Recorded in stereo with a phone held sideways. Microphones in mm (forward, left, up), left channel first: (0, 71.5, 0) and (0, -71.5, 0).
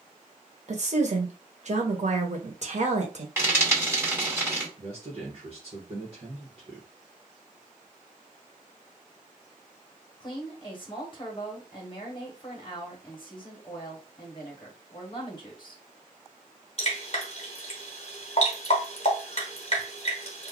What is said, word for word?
But Susan, John McGuire wouldn't tell it, did he? Vested interests have been attended to. Clean a small turbo and marinate for an hour in seasoned oil and vinegar or lemon juice.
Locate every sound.
0.7 s a woman speaking: 55° right (ahead or behind), 0.9 m
3.4 s frying: 15° right (ahead or behind), 1.5 m
4.8 s a man speaking: 45° right (ahead or behind), 1.1 m
10.2 s a woman speaking: 35° left (ahead or behind), 1.2 m
16.8 s dripping: 45° left (ahead or behind), 1.1 m